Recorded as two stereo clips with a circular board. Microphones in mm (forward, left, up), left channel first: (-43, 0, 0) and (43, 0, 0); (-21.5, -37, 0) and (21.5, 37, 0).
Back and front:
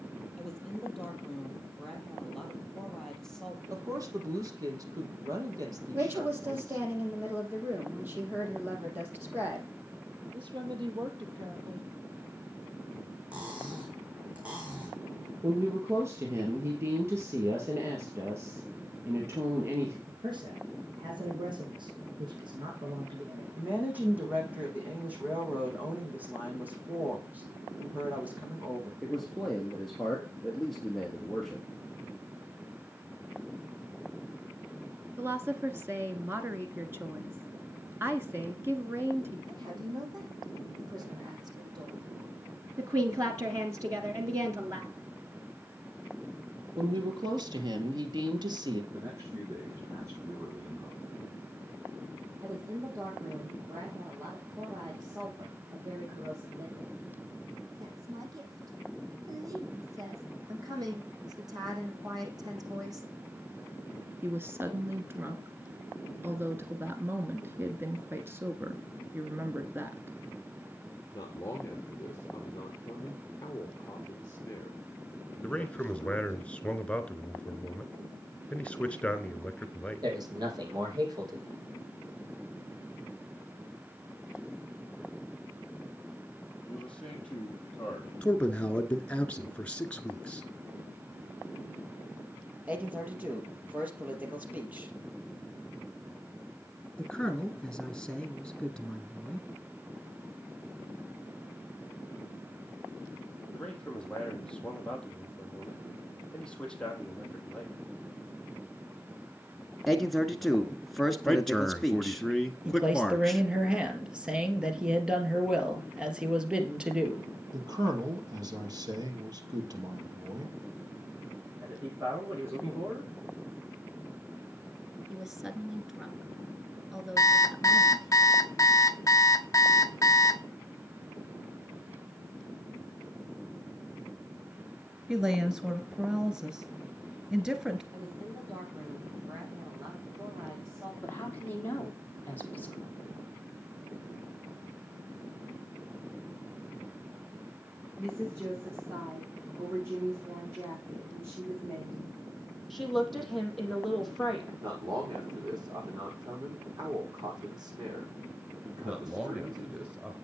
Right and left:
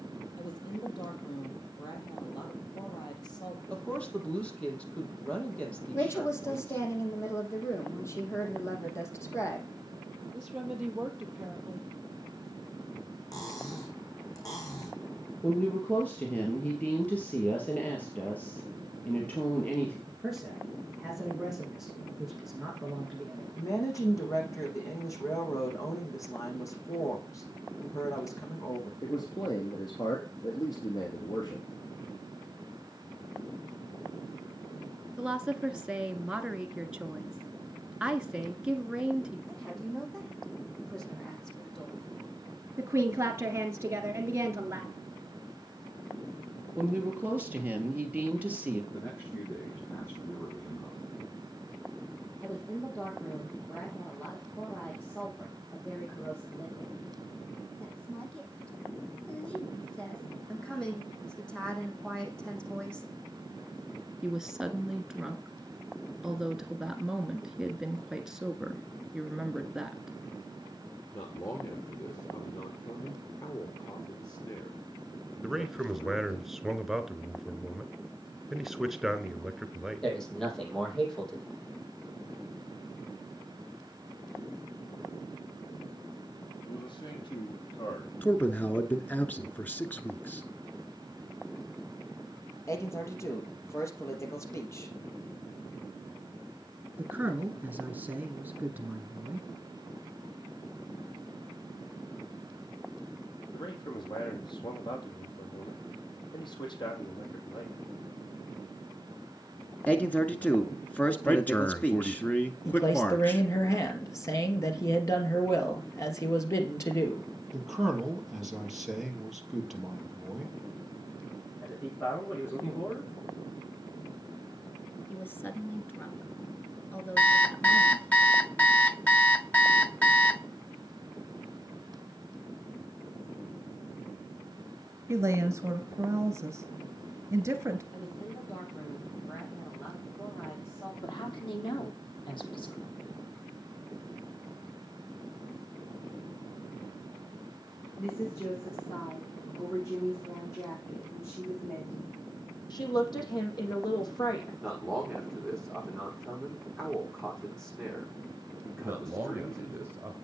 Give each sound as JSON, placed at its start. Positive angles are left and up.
{"t": 0.4, "sound": "a woman speaking", "azimuth_deg": -100, "distance_m": 2.5}
{"t": 3.7, "sound": "a woman speaking", "azimuth_deg": -45, "distance_m": 4.0}
{"t": 5.9, "sound": "a woman speaking", "azimuth_deg": -70, "distance_m": 3.5}
{"t": 10.3, "sound": "a woman speaking", "azimuth_deg": -20, "distance_m": 3.0}
{"t": 13.3, "sound": "cutlery clinking", "azimuth_deg": -75, "distance_m": 4.0}
{"t": 15.4, "sound": "a woman speaking", "azimuth_deg": -55, "distance_m": 2.5}
{"t": 20.1, "sound": "a man speaking", "azimuth_deg": -25, "distance_m": 6.0}
{"t": 23.6, "sound": "a woman speaking", "azimuth_deg": -70, "distance_m": 5.5}
{"t": 29.0, "sound": "a man speaking", "azimuth_deg": -95, "distance_m": 2.0}
{"t": 35.2, "sound": "a woman speaking", "azimuth_deg": -5, "distance_m": 1.4}
{"t": 39.5, "sound": "a woman speaking", "azimuth_deg": -40, "distance_m": 5.5}
{"t": 42.8, "sound": "a woman speaking", "azimuth_deg": 20, "distance_m": 1.7}
{"t": 46.8, "sound": "a woman speaking", "azimuth_deg": -10, "distance_m": 2.5}
{"t": 48.9, "sound": "a man speaking", "azimuth_deg": -60, "distance_m": 5.0}
{"t": 52.4, "sound": "a woman speaking", "azimuth_deg": -50, "distance_m": 3.0}
{"t": 57.8, "sound": "a woman speaking", "azimuth_deg": -45, "distance_m": 5.0}
{"t": 60.5, "sound": "a woman speaking", "azimuth_deg": -40, "distance_m": 5.5}
{"t": 64.2, "sound": "a woman speaking", "azimuth_deg": -15, "distance_m": 1.2}
{"t": 71.1, "sound": "a man speaking", "azimuth_deg": -135, "distance_m": 2.0}
{"t": 75.4, "sound": "a man speaking", "azimuth_deg": 140, "distance_m": 1.1}
{"t": 80.0, "sound": "a man speaking", "azimuth_deg": -40, "distance_m": 4.5}
{"t": 86.7, "sound": "a man speaking", "azimuth_deg": -100, "distance_m": 4.5}
{"t": 88.2, "sound": "a man speaking", "azimuth_deg": -140, "distance_m": 1.1}
{"t": 92.7, "sound": "a man speaking", "azimuth_deg": -70, "distance_m": 3.5}
{"t": 97.0, "sound": "a man speaking", "azimuth_deg": 100, "distance_m": 1.5}
{"t": 103.5, "sound": "a man speaking", "azimuth_deg": -100, "distance_m": 3.0}
{"t": 109.9, "sound": "a man speaking", "azimuth_deg": -95, "distance_m": 1.1}
{"t": 111.2, "sound": "a man speaking", "azimuth_deg": -100, "distance_m": 1.1}
{"t": 112.7, "sound": "a man speaking", "azimuth_deg": -80, "distance_m": 2.5}
{"t": 117.5, "sound": "a man speaking", "azimuth_deg": -25, "distance_m": 3.0}
{"t": 121.6, "sound": "a man speaking", "azimuth_deg": -60, "distance_m": 5.5}
{"t": 125.1, "sound": "a woman speaking", "azimuth_deg": -80, "distance_m": 1.4}
{"t": 127.2, "sound": "an alarm clock", "azimuth_deg": 175, "distance_m": 0.6}
{"t": 135.1, "sound": "a woman speaking", "azimuth_deg": 75, "distance_m": 1.3}
{"t": 137.9, "sound": "a woman speaking", "azimuth_deg": -60, "distance_m": 6.5}
{"t": 141.0, "sound": "a man speaking", "azimuth_deg": -115, "distance_m": 4.0}
{"t": 148.0, "sound": "a woman speaking", "azimuth_deg": -65, "distance_m": 6.5}
{"t": 152.7, "sound": "a woman speaking", "azimuth_deg": -90, "distance_m": 3.5}
{"t": 154.6, "sound": "a man speaking", "azimuth_deg": -35, "distance_m": 6.5}
{"t": 158.8, "sound": "a man speaking", "azimuth_deg": 60, "distance_m": 1.6}